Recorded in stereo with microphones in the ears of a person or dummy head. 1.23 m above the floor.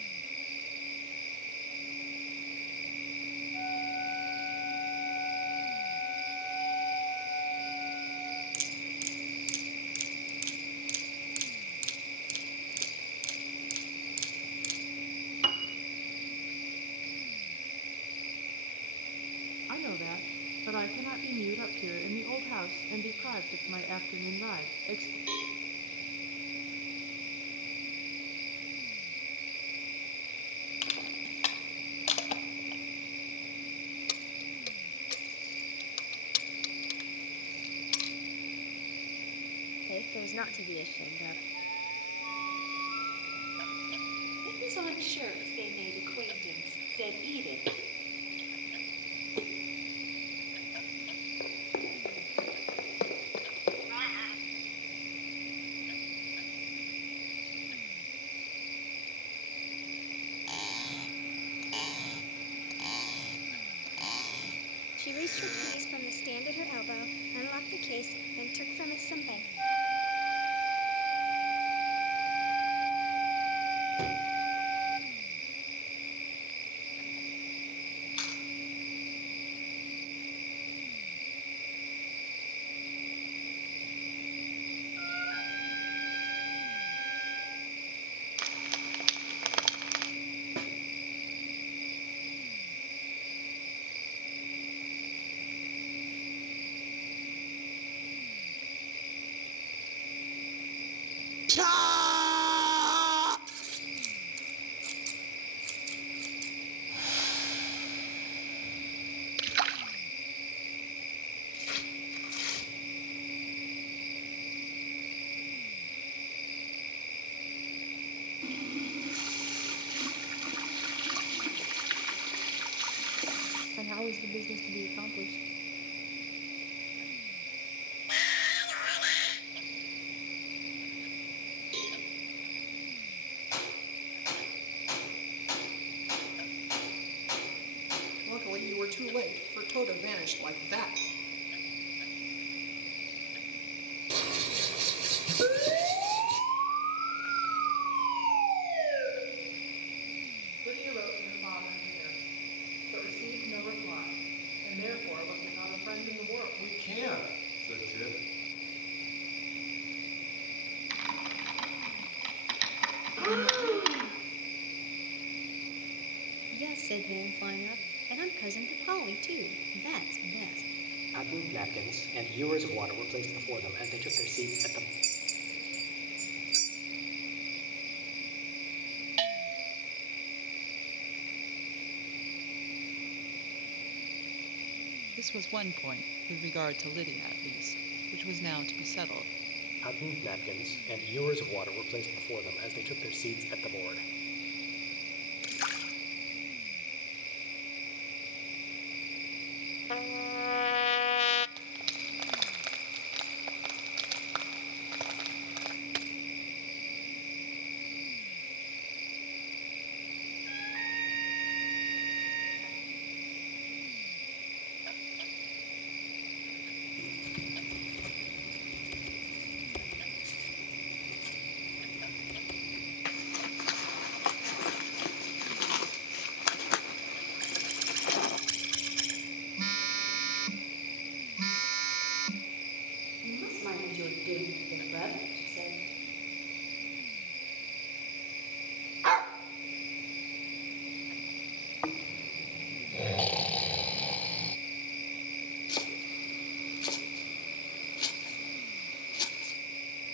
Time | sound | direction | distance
3.5 | a flute | 25° left (ahead or behind) | 5.5 m
8.5 | dripping | 35° right (ahead or behind) | 1.3 m
15.4 | a piano | 35° right (ahead or behind) | 1.4 m
19.7 | a woman speaking | 75° right (ahead or behind) | 1.3 m
25.3 | a cowbell | 5° right (ahead or behind) | 4.5 m
30.8 | crushing | 40° left (ahead or behind) | 1.7 m
34.1 | keys jangling | 60° left (ahead or behind) | 1.0 m
39.9 | a woman speaking | 75° left (ahead or behind) | 0.6 m
41.5 | a flute | 45° right (ahead or behind) | 10 m
44.5 | a woman speaking | 45° right (ahead or behind) | 3.5 m
47.7 | footsteps | 35° right (ahead or behind) | 1.6 m
51.4 | running footsteps | 65° left (ahead or behind) | 3 m
53.9 | a cat meowing | 45° right (ahead or behind) | 1.5 m
60.5 | cutlery clinking | 10° left (ahead or behind) | 1.2 m
65.0 | a woman speaking | 50° left (ahead or behind) | 1.0 m
69.6 | a flute | centre (ahead or behind) | 0.6 m
74.0 | a gunshot | 40° right (ahead or behind) | 1.1 m
78.2 | a camera shutter | 30° left (ahead or behind) | 6.5 m
85.0 | a trumpet | 70° right (ahead or behind) | 10 m
88.4 | frying | 45° right (ahead or behind) | 0.9 m
90.6 | a snare drum | 50° right (ahead or behind) | 2 m
101.5 | a scream | 25° right (ahead or behind) | 0.7 m
103.5 | scissors | 90° right | 2.5 m
106.9 | breathing | 15° right (ahead or behind) | 7.5 m
109.4 | a splash | 45° right (ahead or behind) | 0.7 m
111.5 | tearing paper | 65° left (ahead or behind) | 1.9 m
118.4 | a running tap | 15° right (ahead or behind) | 1.5 m
123.8 | a woman speaking | 20° right (ahead or behind) | 1.0 m
128.1 | a shout | 60° left (ahead or behind) | 0.9 m
131.7 | a cowbell | 30° right (ahead or behind) | 8.5 m
133.5 | a gunshot | 20° left (ahead or behind) | 8 m
138.3 | a woman speaking | 60° right (ahead or behind) | 2.5 m
141.0 | a bell | 70° right (ahead or behind) | 7 m
144.1 | scissors | 35° right (ahead or behind) | 1.7 m
145.4 | a siren | 75° right (ahead or behind) | 5 m
150.6 | a woman speaking | 65° right (ahead or behind) | 6 m
156.6 | a man speaking | 50° left (ahead or behind) | 7 m
160.9 | typing on a keyboard | 75° right (ahead or behind) | 4 m
163.2 | breathing | 5° right (ahead or behind) | 0.9 m
166.5 | a woman speaking | 55° right (ahead or behind) | 1.5 m
171.1 | a man speaking | 25° right (ahead or behind) | 2.5 m
173.8 | a bell | 40° right (ahead or behind) | 1.2 m
179.2 | a bell | 35° right (ahead or behind) | 0.7 m
185.2 | a woman speaking | 60° right (ahead or behind) | 0.5 m
189.8 | a man speaking | 25° left (ahead or behind) | 1.6 m
195.4 | a splash | 60° left (ahead or behind) | 1.3 m
199.9 | a trumpet | 40° left (ahead or behind) | 0.6 m
201.6 | frying | 20° right (ahead or behind) | 1.2 m
205.9 | a dropped coin | 40° right (ahead or behind) | 0.6 m
210.4 | a trumpet | 50° right (ahead or behind) | 7 m
217.0 | writing | 40° left (ahead or behind) | 1.4 m
223.1 | a zipper | 65° left (ahead or behind) | 0.7 m
227.4 | scissors | 40° right (ahead or behind) | 4 m
229.6 | a phone buzzing | 40° right (ahead or behind) | 0.7 m
233.2 | a woman speaking | 85° right | 5 m
239.0 | a dog barking | 70° right (ahead or behind) | 2.5 m
241.8 | snoring | 10° left (ahead or behind) | 0.9 m
245.7 | chopping | 25° left (ahead or behind) | 2 m